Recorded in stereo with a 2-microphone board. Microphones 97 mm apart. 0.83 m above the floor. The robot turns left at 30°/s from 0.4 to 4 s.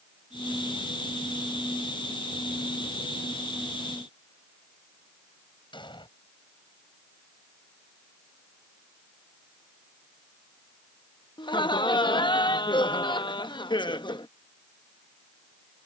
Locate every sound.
5.7 s an explosion: 60° left (ahead or behind)
11.4 s laughter: 55° left (ahead or behind)